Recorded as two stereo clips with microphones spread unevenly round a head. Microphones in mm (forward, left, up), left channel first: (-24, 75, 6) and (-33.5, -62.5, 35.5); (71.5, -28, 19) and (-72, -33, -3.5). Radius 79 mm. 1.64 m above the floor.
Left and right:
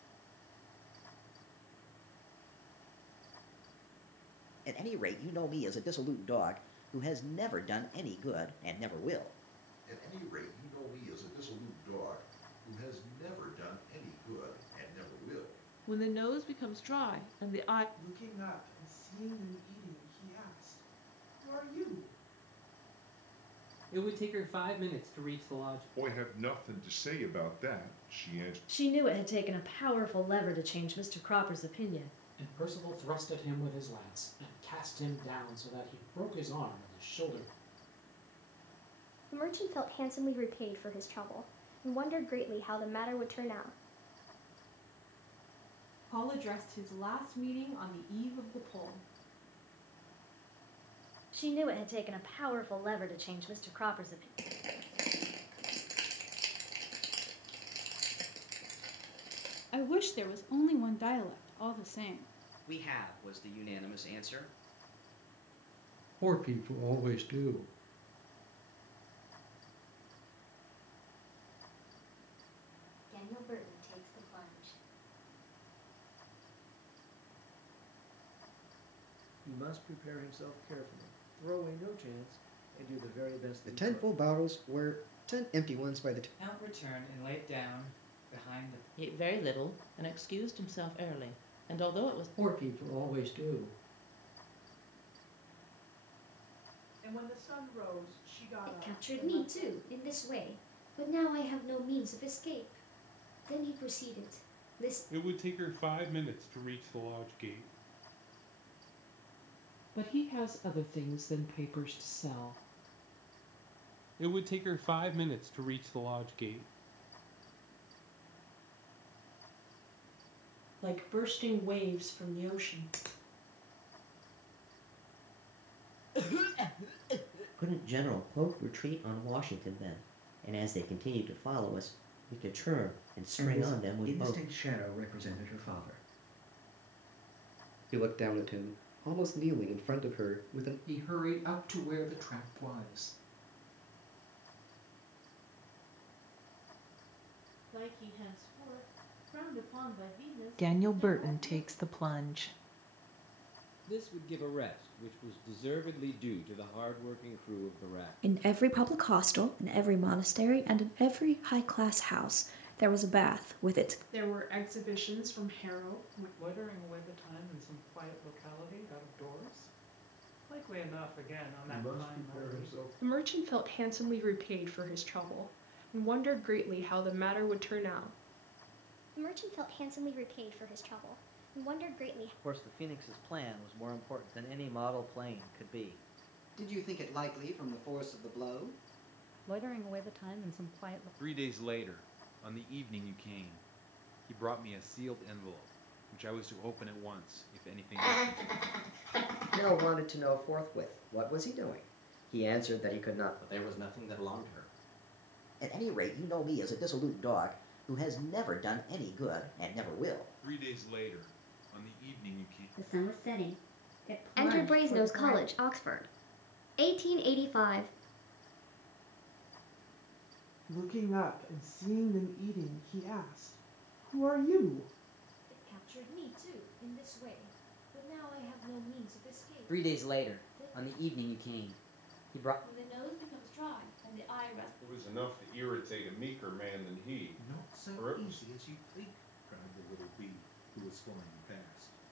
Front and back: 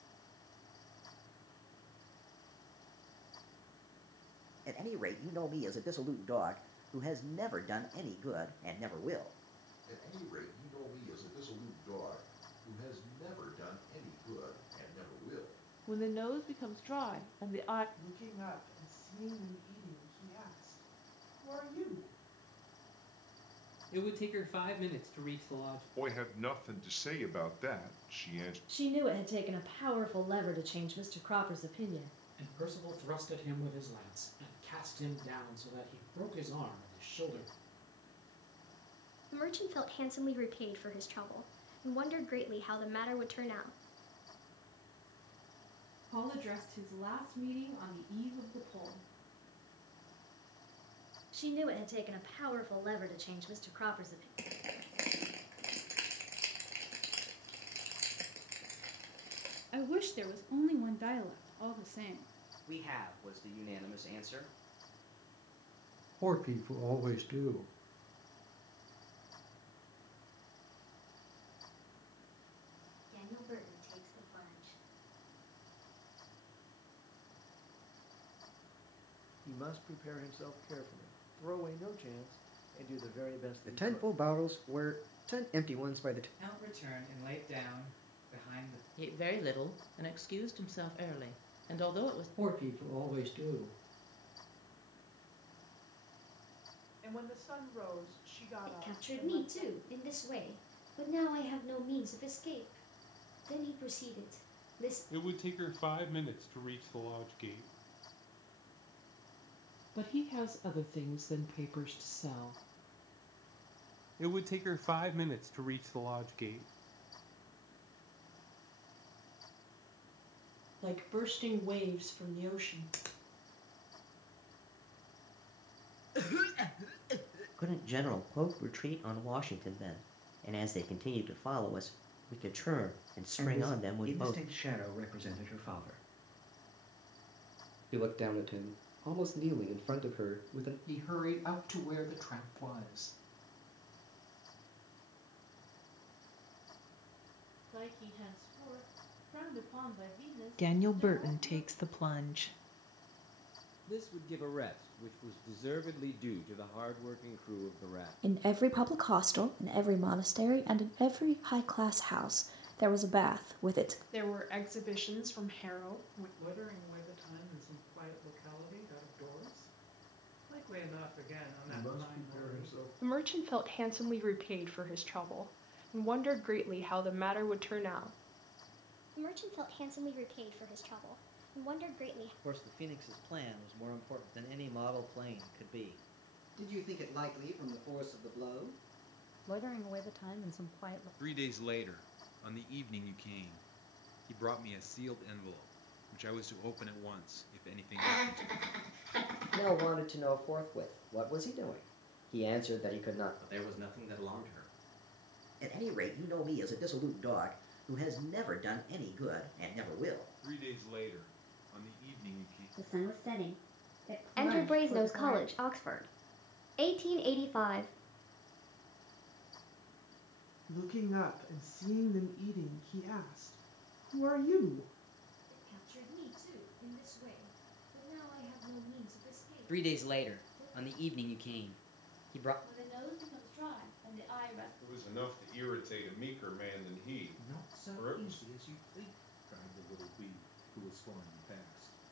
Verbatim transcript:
At any rate, you know me as a dissolute dog who has never done any good and never will. At any rate, you know me as a dissolute dog who has never done any good and never will. When the nose becomes dry and the eye... Looking up and seeing them eating, he asked, "Who are you?" It would take her five minutes to reach the lodge. I have nothing to say about that, she answered. She knew it had taken a powerful lever to change Mister Cropper's opinion. And Percival thrust at him with his lance and cast him down so that he broke his arm and his shoulder. The merchant felt handsomely repaid for his trouble and wondered greatly how the matter would turn out. Paul addressed his last meeting on the eve of the poll. She knew it had taken a powerful lever to change Mister Cropper's opinion. I wish there was only one dialect, all the same. We have, was the unanimous answer. Poor people always do. Daniel Burton takes the plunge. He must prepare himself carefully, throw away no chance, and do the very best that he could. The ten full bottles were ten empty ones by the time. Count returned and laid down behind the... He ate very little and excused himself early, and although it was... Poor people always do. And when the sun rose, she got up. It captured me, too, in this way, but now I have no means of escape. Then he proceeded. Listen. It would take her five minutes to reach the lodge gate. But he has other things than papers to sell. It would take her five minutes to reach the lodge gate. Like bursting waves from the ocean. Couldn't General Pope retreat on Washington then? And as they continued to follow us, we could turn and spring on them with both. Indistinct shadow represented her father. He looked down at him, almost kneeling in front of her with an... He hurried up to where the tramp was. Psyche henceforth, frowned upon by Venus... Daniel Burton takes the plunge. This would give a rest, which was deservedly due to the hard-working crew of the raft. In every public hostel, in every monastery, and in every high-class house, there was a bath with it. There were exhibitions from Harrow. Loitering away the time in some quiet locality out of doors. Likely enough, again, on that fine morning. The merchant felt handsomely repaid for his trouble, and wondered greatly how the matter would turn out. The merchant felt handsomely repaid for his trouble, and wondered greatly. Of course, the Phoenix's plan was more important than any model plane could be. Did you think it likely from the force of the blow? Loitering away the time in some quiet... Three days later, on the evening you came, he brought me a sealed envelope, which I was to open at once, if anything happened. Nell wanted to know forthwith, what was he doing? He answered that he could not, but there was nothing that alarmed her. At any rate, you know me as a dissolute dog who has never done any good and never will. Three days later, on the evening you came... The sun was setting. Entered Brasenose College, Oxford. eighteen eighty-five. Looking up and seeing them eating, he asked, "Who are you?" It captured me, too, in this way, but now I have no means of escape. Three days later, on the evening you came, he brought... When the nose becomes dry and the eye rests... It was enough to irritate a meeker man than he. Not so easy as you think, cried the little bee, who was flying past.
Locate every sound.
4.7 s a man speaking: 105° left, 0.6 m
9.9 s a man speaking: 70° left, 3.5 m
15.9 s a woman speaking: 80° left, 0.6 m
17.9 s a woman speaking: 75° left, 3.5 m
23.9 s a man speaking: 25° right, 2 m
26.0 s a man speaking: 85° right, 1.1 m
28.7 s a woman speaking: 120° left, 0.9 m
32.4 s a man speaking: 150° left, 2 m
39.3 s a woman speaking: 15° left, 0.8 m
46.1 s a woman speaking: 140° left, 2.5 m
51.3 s a woman speaking: 170° right, 1.2 m
54.4 s crushing: 105° right, 1.1 m
59.7 s a woman speaking: 135° left, 0.8 m
62.7 s a man speaking: 105° left, 1.4 m
66.2 s a man speaking: 105° right, 1.2 m
73.1 s a woman speaking: 165° left, 3.5 m
79.5 s a man speaking: 75° right, 1.1 m
83.7 s a man speaking: 95° right, 0.8 m
86.4 s a man speaking: 135° left, 2.5 m
89.0 s a woman speaking: 40° left, 0.8 m
92.4 s a man speaking: 130° right, 2.5 m
97.0 s a woman speaking: 90° right, 2 m
98.7 s a woman speaking: 45° left, 1.4 m
105.1 s a man speaking: 50° right, 1.1 m
110.0 s a woman speaking: 35° left, 0.7 m
114.2 s a man speaking: 105° right, 0.5 m
120.8 s a woman speaking: 130° right, 2.5 m
122.9 s a finger snap: 5° right, 0.8 m
126.2 s a cough: 25° left, 0.7 m
127.6 s a man speaking: 80° right, 0.7 m
133.4 s a man speaking: 95° right, 1.9 m
137.9 s a man speaking: 125° right, 1.2 m
140.9 s a woman speaking: 60° right, 2 m
147.7 s a woman speaking: 120° right, 1.9 m
150.6 s a woman speaking: 10° right, 0.6 m
153.9 s a man speaking: 35° left, 0.5 m
158.2 s a woman speaking: 115° right, 0.8 m
164.1 s a woman speaking: 85° right, 1.5 m
166.4 s a woman speaking: 170° left, 3 m
171.7 s a man speaking: 10° right, 1.6 m
173.0 s a woman speaking: 95° right, 0.9 m
179.2 s a woman speaking: 125° right, 0.9 m
182.4 s a man speaking: 155° right, 0.7 m
186.6 s a man speaking: 175° left, 3 m
189.5 s a woman speaking: 30° right, 0.5 m
191.2 s a man speaking: 10° right, 0.6 m
197.9 s laughter: 160° left, 4 m
199.5 s a man speaking: 55° left, 1.1 m
203.4 s a man speaking: 150° left, 2.5 m
205.6 s a man speaking: 150° left, 0.9 m
210.4 s a man speaking: 100° left, 1.2 m
212.8 s a woman speaking: 105° left, 1.2 m
214.4 s a woman speaking: 80° left, 0.8 m
220.7 s a woman speaking: 10° left, 0.9 m
225.5 s a woman speaking: straight behind, 2.5 m
229.7 s a man speaking: 10° left, 0.8 m
232.6 s a woman speaking: 130° left, 3 m
234.8 s a man speaking: 20° right, 2.5 m
237.4 s a man speaking: 65° left, 1.3 m